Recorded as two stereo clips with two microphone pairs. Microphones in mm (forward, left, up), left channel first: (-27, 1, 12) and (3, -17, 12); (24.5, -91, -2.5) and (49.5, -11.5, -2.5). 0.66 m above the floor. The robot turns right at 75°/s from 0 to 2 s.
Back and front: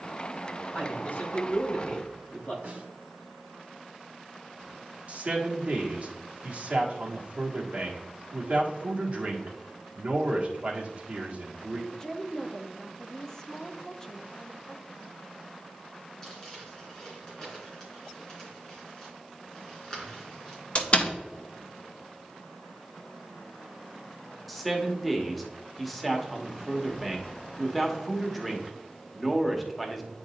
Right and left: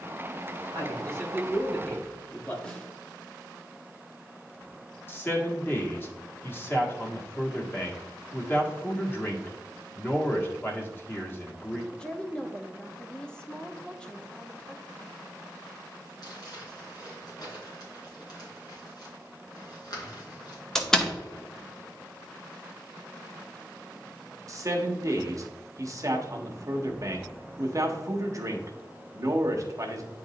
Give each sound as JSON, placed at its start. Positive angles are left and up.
{"t": 0.7, "sound": "a man speaking", "azimuth_deg": 95, "distance_m": 3.0}
{"t": 2.6, "sound": "a snare drum", "azimuth_deg": -35, "distance_m": 1.3}
{"t": 5.1, "sound": "a man speaking", "azimuth_deg": -55, "distance_m": 1.6}
{"t": 11.9, "sound": "a woman speaking", "azimuth_deg": -155, "distance_m": 0.7}
{"t": 16.2, "sound": "crumpling", "azimuth_deg": -135, "distance_m": 3.0}
{"t": 20.8, "sound": "a door slam", "azimuth_deg": 175, "distance_m": 0.8}
{"t": 24.5, "sound": "a man speaking", "azimuth_deg": 60, "distance_m": 1.1}